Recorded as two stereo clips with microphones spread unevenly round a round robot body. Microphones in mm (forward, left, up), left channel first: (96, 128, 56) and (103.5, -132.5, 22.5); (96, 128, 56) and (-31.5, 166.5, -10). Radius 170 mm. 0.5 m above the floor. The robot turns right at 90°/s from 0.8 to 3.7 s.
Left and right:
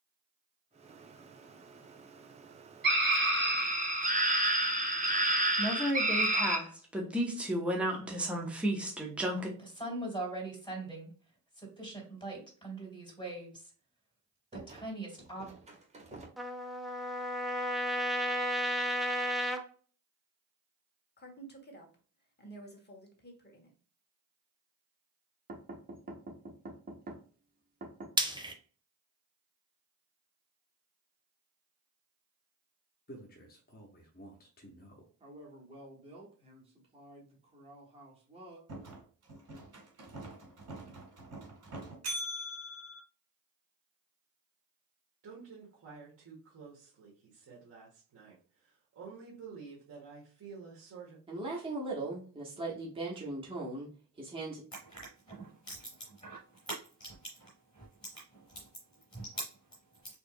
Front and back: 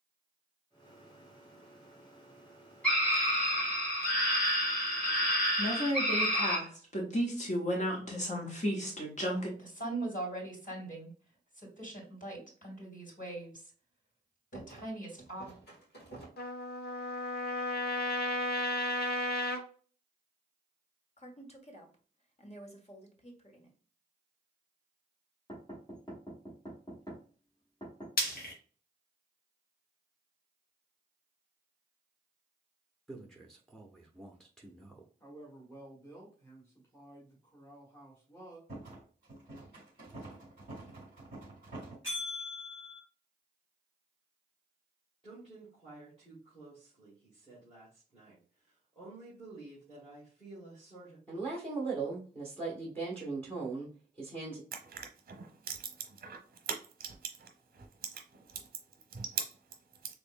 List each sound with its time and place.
2.8 s a scream: 120° right, 1.2 m; by 6.6 s 40° right, 1.2 m
5.6 s a woman speaking: 30° right, 1.0 m
9.6 s a woman speaking: 15° left, 2.5 m
14.5 s a rattle: 25° right, 1.6 m
16.4 s a trumpet: straight ahead, 0.7 m
21.2 s a woman speaking: 40° left, 1.6 m
25.5 s knocking: 105° right, 1.0 m
28.2 s frying: 15° right, 0.8 m
33.1 s a man speaking: 125° left, 0.7 m
35.2 s a man speaking: 125° right, 1.4 m
38.7 s a rattle: 80° right, 3 m
42.0 s a bell: 95° right, 1.9 m
45.2 s a woman speaking: 95° right, 1.6 m
51.3 s a woman speaking: 130° right, 1.0 m
54.7 s crushing: 170° left, 0.7 m